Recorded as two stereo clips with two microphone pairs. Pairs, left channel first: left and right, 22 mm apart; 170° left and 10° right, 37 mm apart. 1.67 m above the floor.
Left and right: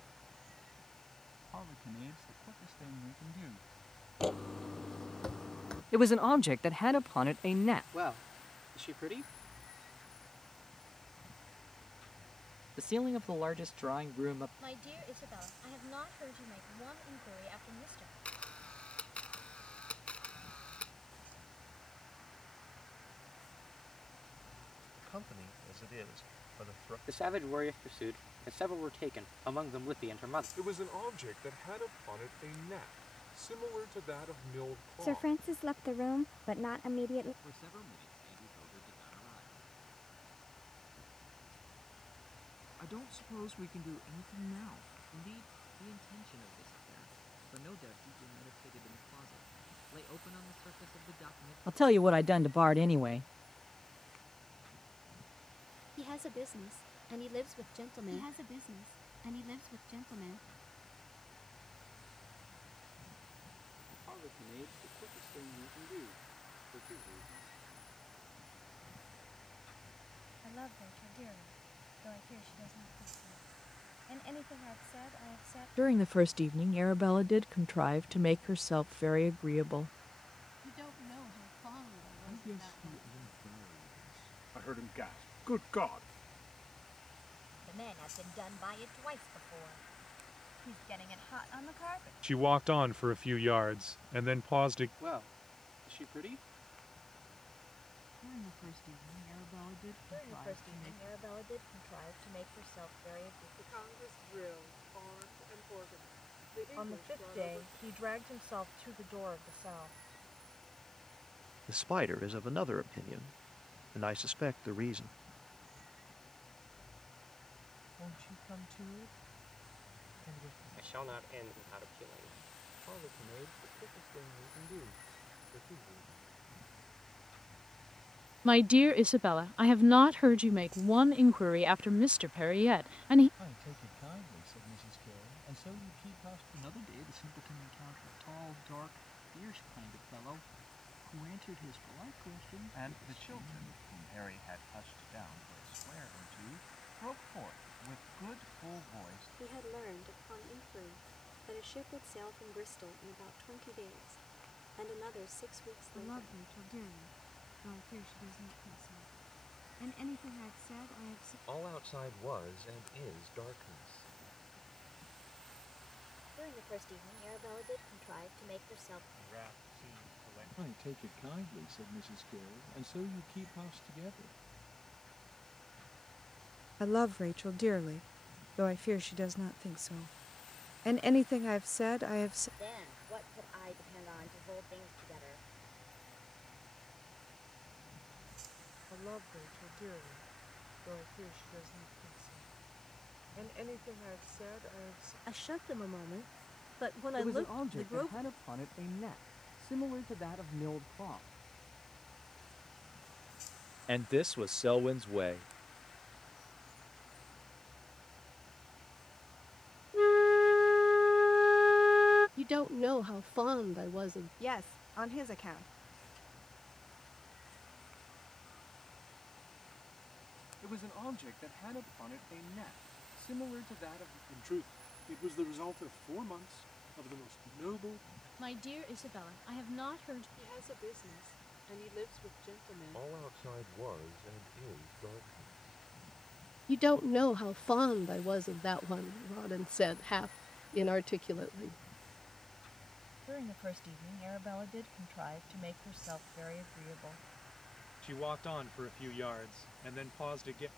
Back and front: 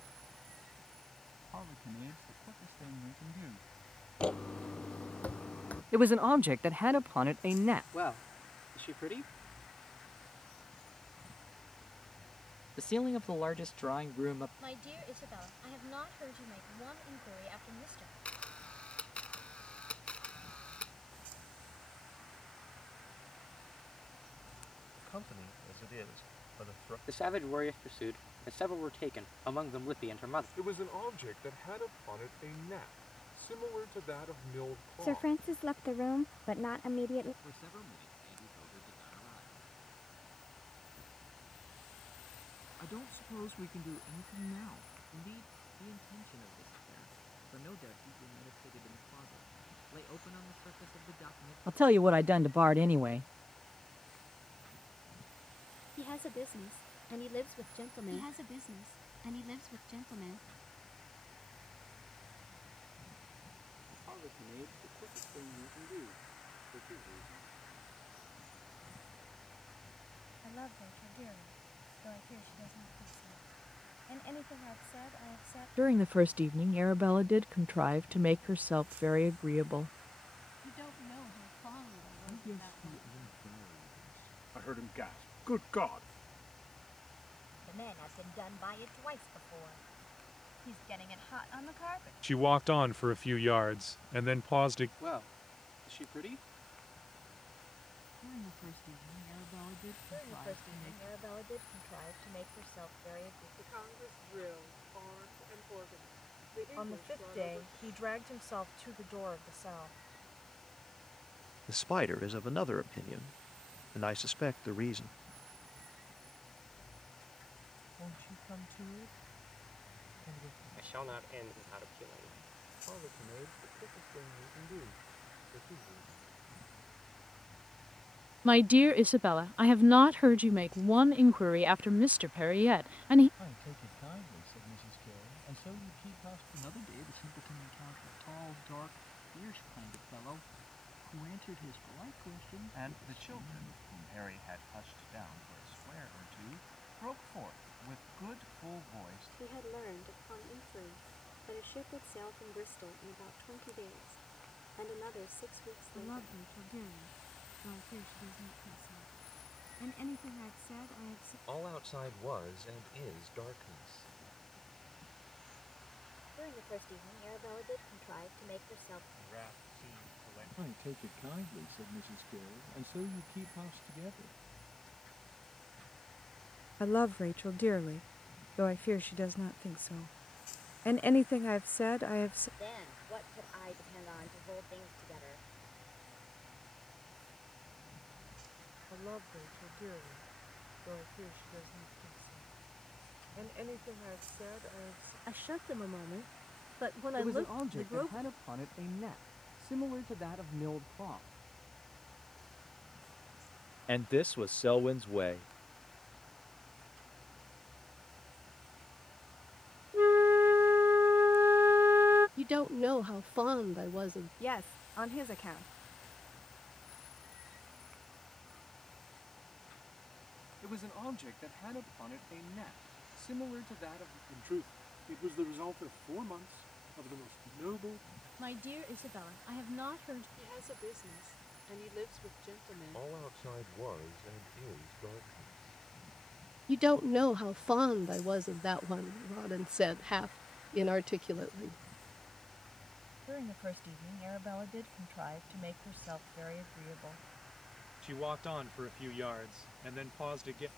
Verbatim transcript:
Harlequin is the quickest thing we can do. It was an object that had upon it a net. Wow. Is she pretty? The ceiling of the largest drawing room up... My dear Isabella, I have not heard you make one inquiry after Mister Company as it is, but a threat. The savage warriors pursued, and several were taken, among them Lippy and her mother. It was an object that had upon it a net, similar to that of milled cloth. Sir Francis left the room, but not immediately. For several minutes, Lady Boger did not arrive. I don't suppose we can do anything now. Indeed, the intention of this affair, for no doubt deeply meditated in the closet, lay open on the surface of the document. I'll tell you what I'd done to Bard anyway. He has a business, and he lives with gentlemen. He has a business, and he lives with gentlemen. Harlequin is the quickest thing you can do, for two reasons. I love Rachel dearly, though I fear she does not think so. And anything I've said, I have said... During the first evening, Arabella did contrive to make herself very agreeable. You don't know how fond I was of that one. I heard him gasp. Good God! The men have been done by it twice before. He's getting it hot on the carpet. She walked on for a few yards, and then paused to... Well, is she pretty? During the first evening, Arabella did contrive, the first evening, to, make... Arabella did contrive to make herself very agreeable. The Congress drills, armed, and organized. The on the fifth day, he dragged himself to the door of the cell. The spider is of another opinion, and I suspect the reason. Won't you come to it? And with I shall not end without appealing. Harlequin is the quickest thing we can do. For two reasons. My dear Isabella, I have not heard you make one inquiry after Mister Perry yet, and he... I take it kindly, said Missus Carey, and so you keep us another day. The simpleton encountered a tall, dark, fierce kind of fellow who answered his polite questions, and the children, whom Harry had hushed down for a swear or two, broke forth with good full voice. He had learned upon inquiry that a ship would sail from Bristol in about twenty days, and another six weeks later. I love Rachel dearly, though I fear she does not think so. And anything I've said, I have said. All outside was and is darkness. During the first evening, Arabella did contrive to make herself. Wrath seemed to let. I take it kindly, said Missus Carey, and so you keep house together. I love Rachel dearly, though I fear she does not think so. And anything I've said, I have said. Then, what could I depend on to hold things together? I love Rachel dearly, though I fear she does not think so. And anything I've said, I have said. I shut them a moment, but when I looked, an object that had upon it a net, similar to that of milled cloth. And this was Selwyn's way. You don't know how fond I was of... Yes, on his account. It was an object that had upon it a net, similar to that of... In truth, it was the result of four months of the most noble... My dear Isabella, I have not heard... He has a business, and he lives with gentlemen. All outside was and is darkness. You don't know how fond I was of that one, Rawdon said, half inarticulately. During the first evening, Arabella did contrive to make herself very agreeable. She walked on for a few yards, and then paused again.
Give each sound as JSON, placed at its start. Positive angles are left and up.
{"t": 1.5, "sound": "a man speaking", "azimuth_deg": -30}
{"t": 4.2, "sound": "footsteps", "azimuth_deg": 145}
{"t": 5.9, "sound": "a man speaking", "azimuth_deg": 25}
{"t": 7.9, "sound": "a man speaking", "azimuth_deg": -155}
{"t": 12.8, "sound": "a man speaking", "azimuth_deg": -125}
{"t": 14.6, "sound": "a woman speaking", "azimuth_deg": -70}
{"t": 18.2, "sound": "a camera shutter", "azimuth_deg": 110}
{"t": 25.0, "sound": "a man speaking", "azimuth_deg": -155}
{"t": 27.1, "sound": "a man speaking", "azimuth_deg": -130}
{"t": 30.6, "sound": "a man speaking", "azimuth_deg": -155}
{"t": 35.0, "sound": "a woman speaking", "azimuth_deg": 135}
{"t": 37.4, "sound": "a man speaking", "azimuth_deg": 120}
{"t": 42.8, "sound": "a woman speaking", "azimuth_deg": 160}
{"t": 45.1, "sound": "a man speaking", "azimuth_deg": 145}
{"t": 51.7, "sound": "a man speaking", "azimuth_deg": -10}
{"t": 56.0, "sound": "a woman speaking", "azimuth_deg": -155}
{"t": 58.1, "sound": "a woman speaking", "azimuth_deg": -80}
{"t": 64.1, "sound": "a man speaking", "azimuth_deg": -10}
{"t": 70.4, "sound": "a woman speaking", "azimuth_deg": 155}
{"t": 75.8, "sound": "a woman speaking", "azimuth_deg": -5}
{"t": 80.6, "sound": "a woman speaking", "azimuth_deg": -155}
{"t": 82.3, "sound": "a man speaking", "azimuth_deg": -175}
{"t": 84.5, "sound": "a man speaking", "azimuth_deg": 115}
{"t": 87.7, "sound": "a woman speaking", "azimuth_deg": 170}
{"t": 90.7, "sound": "a woman speaking", "azimuth_deg": 105}
{"t": 92.2, "sound": "a man speaking", "azimuth_deg": -110}
{"t": 95.0, "sound": "a man speaking", "azimuth_deg": -110}
{"t": 98.2, "sound": "a woman speaking", "azimuth_deg": 135}
{"t": 100.1, "sound": "a woman speaking", "azimuth_deg": 120}
{"t": 103.6, "sound": "a woman speaking", "azimuth_deg": 35}
{"t": 106.8, "sound": "a woman speaking", "azimuth_deg": -105}
{"t": 111.7, "sound": "a man speaking", "azimuth_deg": -120}
{"t": 118.0, "sound": "a woman speaking", "azimuth_deg": 145}
{"t": 120.8, "sound": "a man speaking", "azimuth_deg": -60}
{"t": 122.9, "sound": "a man speaking", "azimuth_deg": 20}
{"t": 128.4, "sound": "a woman speaking", "azimuth_deg": -55}
{"t": 133.4, "sound": "a man speaking", "azimuth_deg": -145}
{"t": 136.5, "sound": "a man speaking", "azimuth_deg": -150}
{"t": 142.7, "sound": "a man speaking", "azimuth_deg": 60}
{"t": 149.4, "sound": "a woman speaking", "azimuth_deg": 175}
{"t": 155.9, "sound": "a woman speaking", "azimuth_deg": 145}
{"t": 161.5, "sound": "a man speaking", "azimuth_deg": 95}
{"t": 166.4, "sound": "a woman speaking", "azimuth_deg": -165}
{"t": 169.2, "sound": "a man speaking", "azimuth_deg": -135}
{"t": 170.6, "sound": "a man speaking", "azimuth_deg": -25}
{"t": 176.8, "sound": "a woman speaking", "azimuth_deg": 180}
{"t": 182.6, "sound": "a woman speaking", "azimuth_deg": -125}
{"t": 188.9, "sound": "a woman speaking", "azimuth_deg": -40}
{"t": 195.3, "sound": "a woman speaking", "azimuth_deg": -10}
{"t": 197.2, "sound": "a man speaking", "azimuth_deg": 55}
{"t": 203.9, "sound": "a man speaking", "azimuth_deg": -145}
{"t": 209.9, "sound": "a flute", "azimuth_deg": -5}
{"t": 212.4, "sound": "a woman speaking", "azimuth_deg": -60}
{"t": 214.4, "sound": "a woman speaking", "azimuth_deg": 130}
{"t": 220.6, "sound": "a man speaking", "azimuth_deg": 95}
{"t": 224.3, "sound": "a man speaking", "azimuth_deg": 15}
{"t": 228.4, "sound": "a woman speaking", "azimuth_deg": -5}
{"t": 230.4, "sound": "a woman speaking", "azimuth_deg": 55}
{"t": 232.9, "sound": "a man speaking", "azimuth_deg": -115}
{"t": 236.7, "sound": "a woman speaking", "azimuth_deg": 55}
{"t": 243.3, "sound": "a woman speaking", "azimuth_deg": -50}
{"t": 248.0, "sound": "a man speaking", "azimuth_deg": 55}